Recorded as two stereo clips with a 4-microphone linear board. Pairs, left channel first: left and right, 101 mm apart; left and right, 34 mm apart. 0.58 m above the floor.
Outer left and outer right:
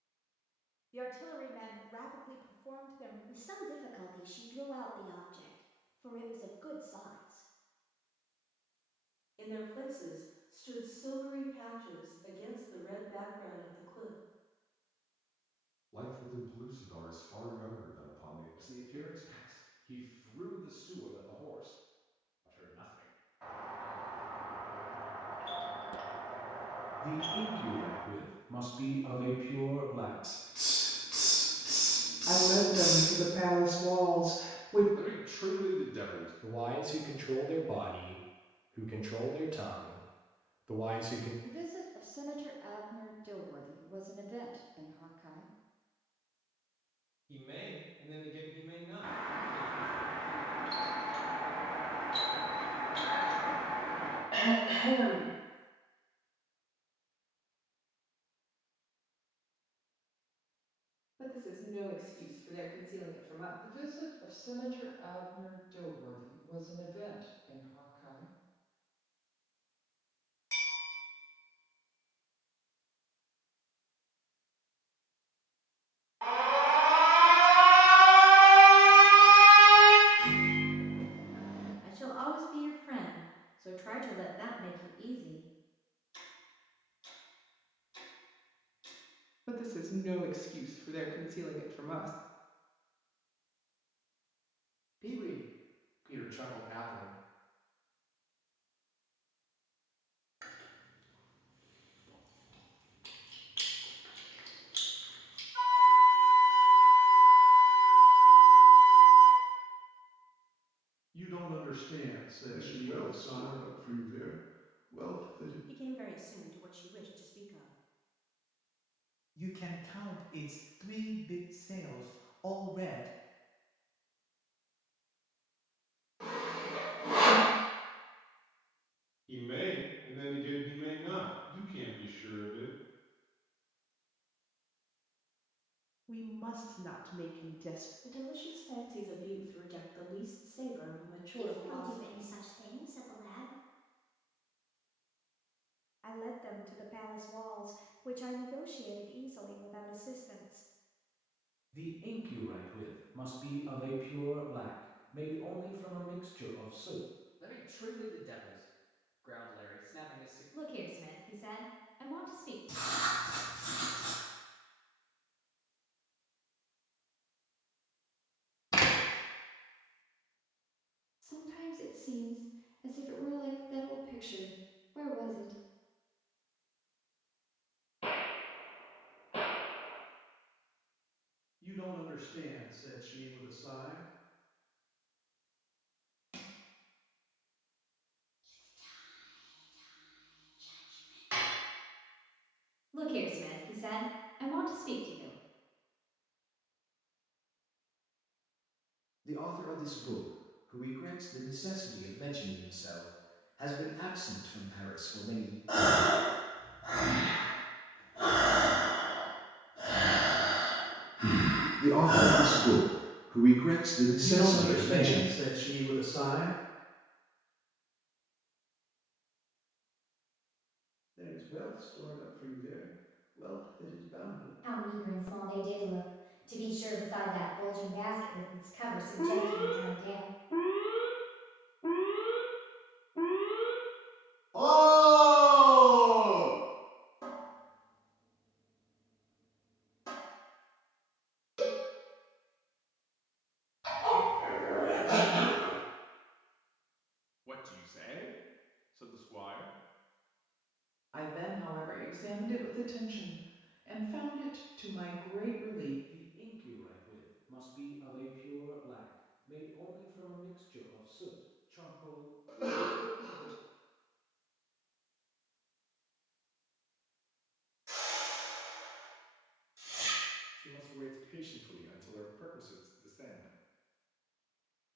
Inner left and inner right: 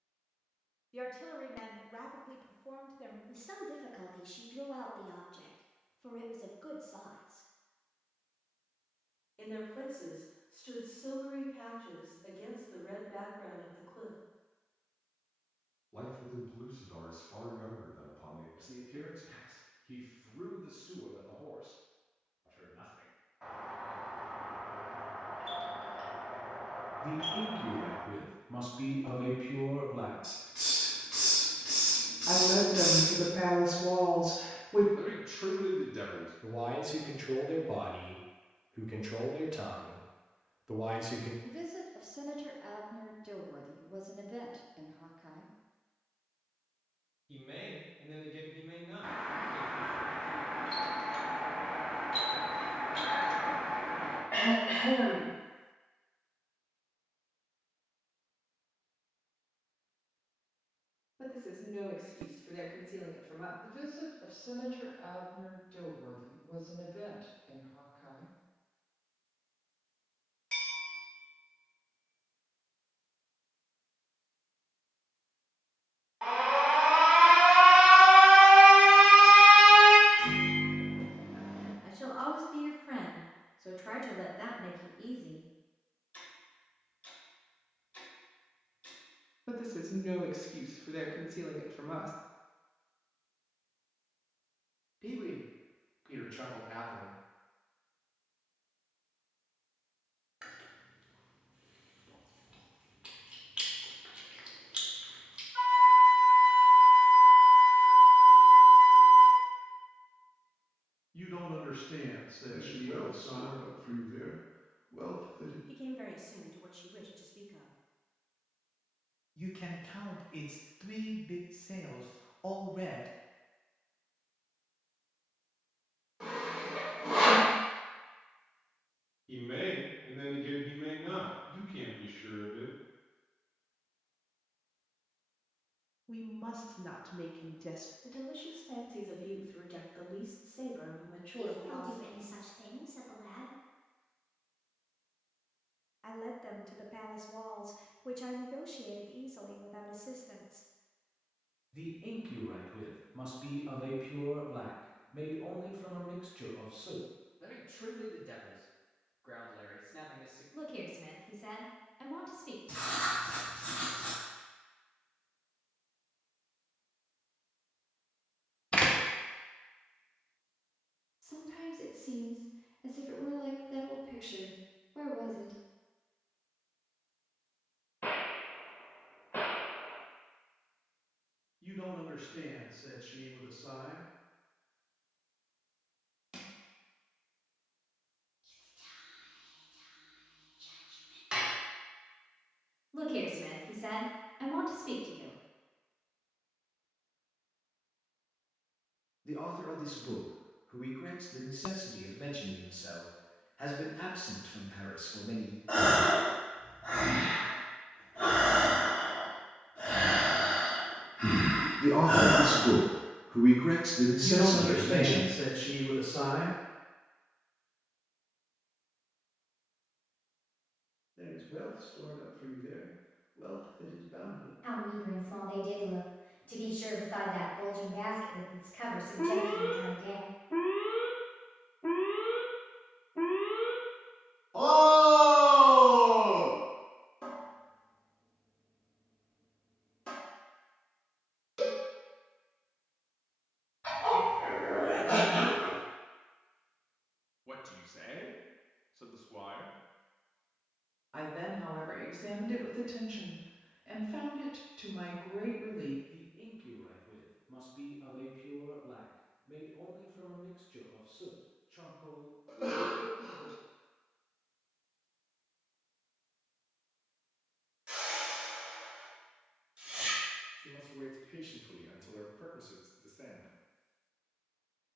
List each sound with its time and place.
0.9 s a woman speaking: 25° left (ahead or behind), 0.6 m
3.3 s a woman speaking: 15° left (ahead or behind), 0.7 m
9.4 s a woman speaking: 40° left (ahead or behind), 1.9 m
15.9 s a man speaking: 50° left (ahead or behind), 1.8 m
18.6 s a man speaking: 35° right (ahead or behind), 1.2 m
23.4 s a doorbell: 10° right (ahead or behind), 1.2 m
27.0 s a man speaking: 25° right (ahead or behind), 1.1 m
30.2 s a hiss: centre (ahead or behind), 1.5 m
32.3 s a woman speaking: 15° right (ahead or behind), 1.4 m
35.0 s a man speaking: 15° right (ahead or behind), 0.6 m
36.4 s a man speaking: 10° right (ahead or behind), 0.7 m
41.4 s a woman speaking: 20° right (ahead or behind), 0.6 m
47.3 s a man speaking: 25° right (ahead or behind), 1.0 m
49.0 s a doorbell: 5° left (ahead or behind), 1.1 m
54.3 s throat clearing: 65° left (ahead or behind), 1.2 m
61.2 s a woman speaking: 15° left (ahead or behind), 1.2 m
63.6 s a woman speaking: 40° left (ahead or behind), 1.3 m
70.5 s a bell: 30° left (ahead or behind), 0.8 m
76.2 s an alarm: 25° right (ahead or behind), 0.8 m
80.1 s a microwave: 10° left (ahead or behind), 1.5 m
81.8 s a woman speaking: 5° left (ahead or behind), 0.9 m
86.1 s ticking: 45° left (ahead or behind), 1.0 m
89.5 s a woman speaking: 5° right (ahead or behind), 0.6 m
95.0 s a man speaking: 25° left (ahead or behind), 1.2 m
100.4 s chewing: 30° right (ahead or behind), 0.8 m
105.5 s a flute: 35° right (ahead or behind), 0.8 m
111.1 s a man speaking: 50° left (ahead or behind), 0.9 m
112.5 s a man speaking: 5° left (ahead or behind), 1.5 m
115.7 s a woman speaking: 5° left (ahead or behind), 0.7 m
119.4 s a man speaking: 30° left (ahead or behind), 0.7 m
126.2 s sawing: 10° right (ahead or behind), 1.6 m
129.3 s a man speaking: centre (ahead or behind), 1.5 m
136.1 s a woman speaking: 15° left (ahead or behind), 0.6 m
138.0 s a woman speaking: 35° left (ahead or behind), 1.2 m
141.4 s a woman speaking: 10° left (ahead or behind), 1.6 m
146.0 s a woman speaking: 15° left (ahead or behind), 0.6 m
151.7 s a man speaking: 20° right (ahead or behind), 1.0 m
157.4 s a man speaking: 40° left (ahead or behind), 1.1 m
160.5 s a woman speaking: 20° left (ahead or behind), 0.9 m
162.7 s writing: 50° left (ahead or behind), 1.8 m
168.7 s a door slam: 40° left (ahead or behind), 0.5 m
171.2 s a woman speaking: 5° left (ahead or behind), 1.2 m
178.0 s a gunshot: 80° left, 0.6 m
181.6 s a man speaking: 30° left (ahead or behind), 1.1 m
186.3 s crushing: 20° right (ahead or behind), 0.7 m
188.4 s whispering: 20° right (ahead or behind), 1.5 m
191.3 s dishes clattering: 20° right (ahead or behind), 0.8 m
192.9 s a woman speaking: 10° right (ahead or behind), 1.1 m
199.2 s a man speaking: 40° left (ahead or behind), 0.9 m
205.7 s a gasp: 50° left (ahead or behind), 1.2 m
211.8 s a man speaking: 5° right (ahead or behind), 0.7 m
214.2 s a man speaking: 30° left (ahead or behind), 1.5 m
221.2 s a man speaking: 30° left (ahead or behind), 1.7 m
224.6 s a woman speaking: 50° left (ahead or behind), 1.4 m
229.2 s an alarm: 45° left (ahead or behind), 0.5 m
234.5 s a shout: 30° left (ahead or behind), 1.8 m
237.2 s a cupboard door: 30° left (ahead or behind), 1.2 m
241.6 s a cowbell: 5° right (ahead or behind), 1.8 m
243.8 s a zipper: 55° left (ahead or behind), 1.6 m
247.5 s a man speaking: 10° left (ahead or behind), 0.7 m
251.1 s a woman speaking: 20° right (ahead or behind), 1.8 m
256.1 s a man speaking: centre (ahead or behind), 1.1 m
262.5 s a cough: centre (ahead or behind), 0.7 m
267.9 s a whoosh: 30° right (ahead or behind), 0.8 m
270.6 s a man speaking: centre (ahead or behind), 1.1 m